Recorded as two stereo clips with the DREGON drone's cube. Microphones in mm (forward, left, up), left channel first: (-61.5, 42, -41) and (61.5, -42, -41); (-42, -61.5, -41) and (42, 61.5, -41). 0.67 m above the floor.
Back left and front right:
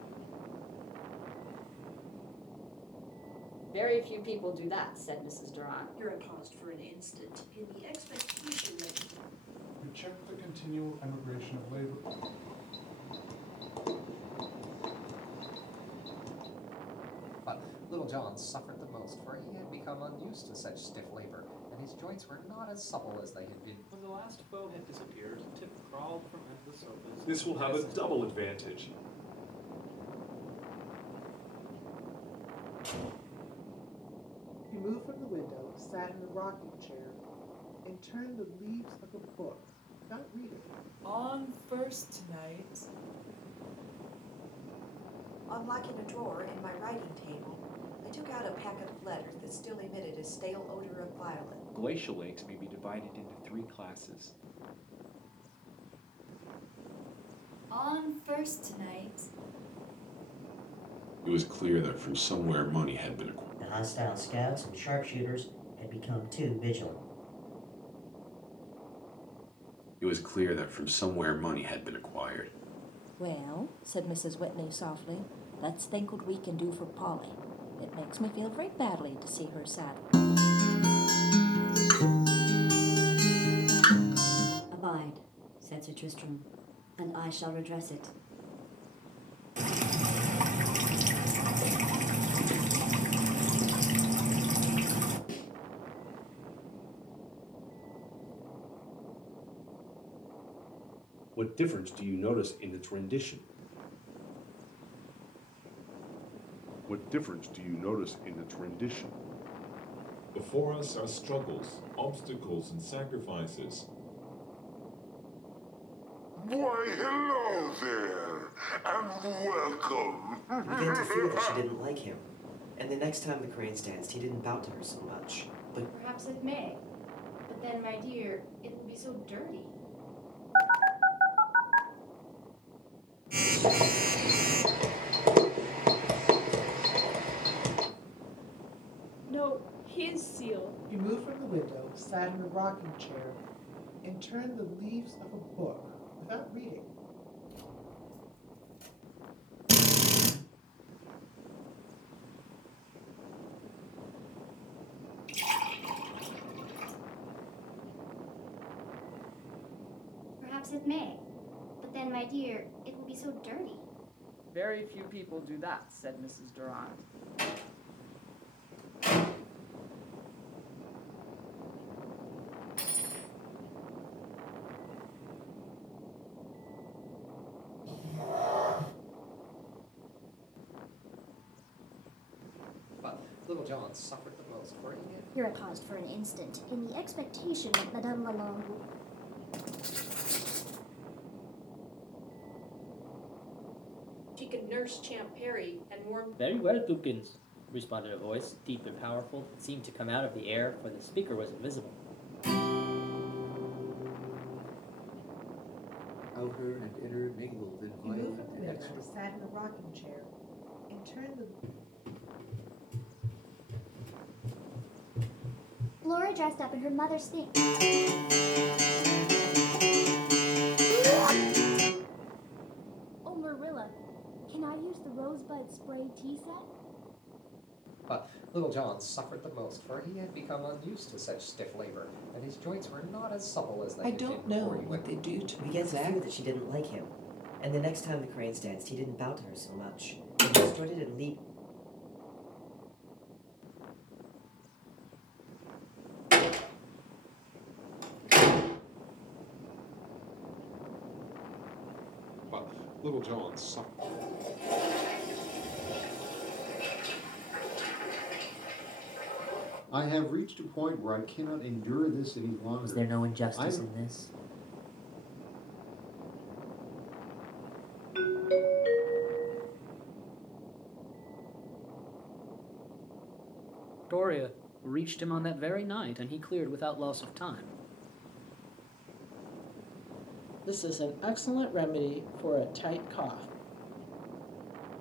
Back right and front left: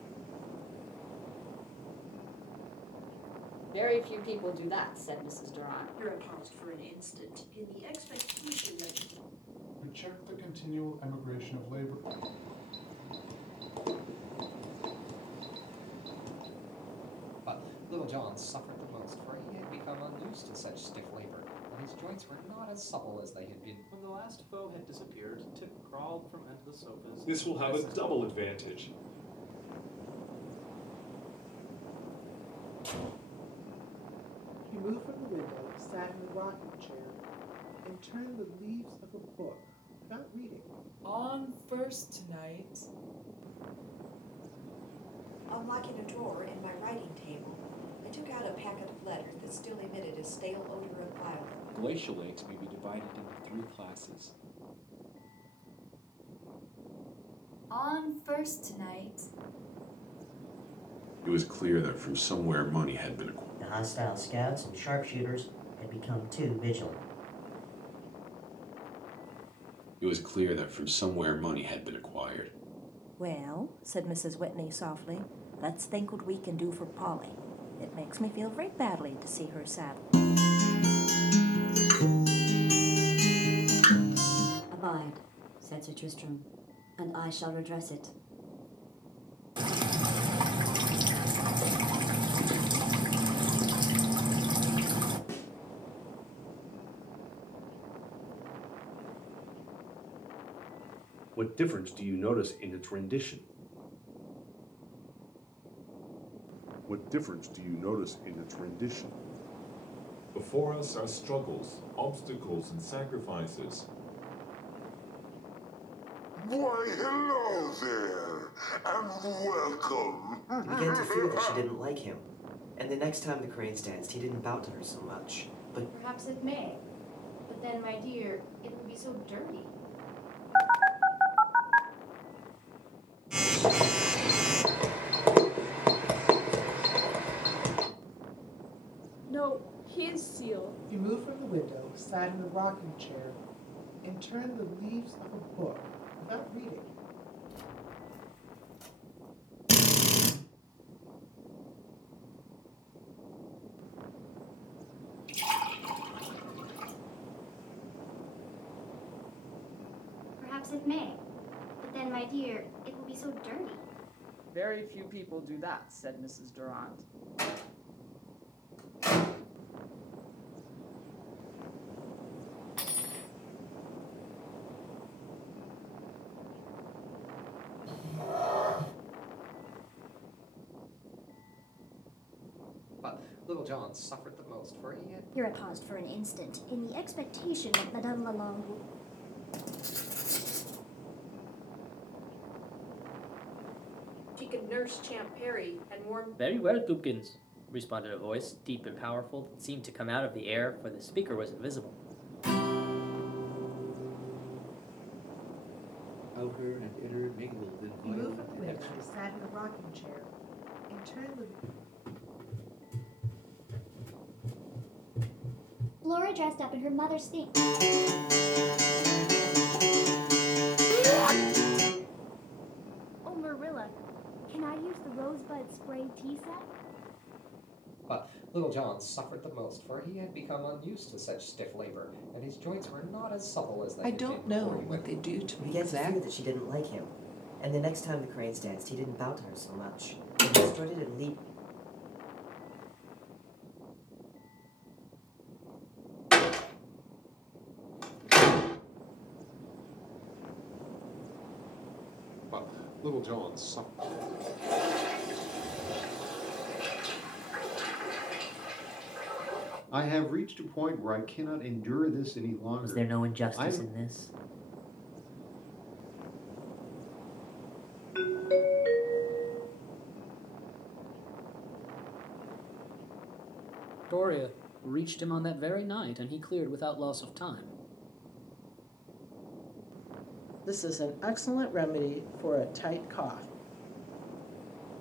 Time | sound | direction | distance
3.7 | a woman speaking | 170° right | 1.5 m
6.0 | a woman speaking | 20° right | 4 m
7.9 | crumpling | 115° right | 0.7 m
9.8 | a man speaking | 165° right | 3 m
12.1 | keys jangling | 105° left | 1.5 m
17.5 | a man speaking | 90° left | 1.5 m
23.9 | a man speaking | 5° left | 2 m
27.3 | a man speaking | 165° right | 2.0 m
32.8 | a gunshot | straight ahead | 4 m
34.7 | a woman speaking | 85° left | 1.1 m
41.0 | a woman speaking | 10° left | 2.5 m
45.5 | a woman speaking | 150° right | 2 m
51.8 | a man speaking | 70° left | 1.0 m
57.7 | a woman speaking | 55° right | 1.9 m
61.2 | a man speaking | 10° right | 1.3 m
63.6 | a man speaking | 165° left | 3 m
70.0 | a man speaking | 75° left | 1.2 m
73.2 | a woman speaking | 120° left | 0.6 m
80.1 | a guitar | 160° right | 1.1 m
84.7 | a woman speaking | 5° right | 1.8 m
89.6 | dripping | straight ahead | 0.8 m
95.3 | a snare drum | 165° left | 0.8 m
101.4 | a man speaking | 160° left | 1.4 m
106.9 | a man speaking | 75° left | 0.6 m
110.3 | a man speaking | 165° left | 1.7 m
116.4 | laughter | 105° right | 0.6 m
120.6 | a man speaking | 25° right | 2.5 m
125.9 | a woman speaking | straight ahead | 3.5 m
130.6 | a phone buzzing | 30° right | 0.7 m
133.6 | keys jangling | 20° right | 1.5 m
139.3 | a woman speaking | 175° left | 0.9 m
140.9 | a woman speaking | 5° left | 3.5 m
147.5 | keys jangling | 145° left | 2.5 m
149.7 | a drill | 80° right | 1.0 m
155.3 | a splash | straight ahead | 3.5 m
160.4 | a woman speaking | 40° right | 3 m
164.5 | a woman speaking | 20° left | 0.7 m
167.4 | a door slam | 165° left | 2 m
172.8 | cutlery clinking | 150° left | 3 m
177.9 | a cat meowing | 10° left | 3 m
183.0 | a man speaking | 25° right | 2 m
185.3 | a woman speaking | 75° right | 0.7 m
187.7 | a clap | 80° right | 0.8 m
189.5 | writing | 140° right | 1.1 m
194.4 | a woman speaking | 50° right | 2 m
196.4 | a man speaking | 150° left | 0.7 m
202.4 | a guitar | 25° right | 2.5 m
206.3 | a man speaking | 90° left | 1.1 m
208.0 | a woman speaking | 30° right | 3.5 m
211.6 | a cupboard door | 55° right | 1.7 m
216.0 | a woman speaking | 90° left | 1.3 m
217.5 | a guitar | 170° left | 2.5 m
220.9 | a shout | 55° right | 0.5 m
223.2 | a woman speaking | 55° right | 0.7 m
228.1 | a man speaking | 165° right | 2.5 m
234.0 | a woman speaking | 45° right | 1.4 m
235.6 | a man speaking | 15° right | 2.0 m
240.4 | a door slam | 10° left | 2.0 m
246.3 | a door slam | 40° right | 1.1 m
252.5 | a man speaking | straight ahead | 1.1 m
254.0 | a toilet flushing | 140° left | 1.5 m
259.9 | a man speaking | 160° left | 1.2 m
262.8 | a man speaking | 165° left | 0.9 m
268.1 | a doorbell | 165° left | 3 m
274.1 | a man speaking | 140° right | 0.6 m
280.7 | a woman speaking | 175° left | 0.7 m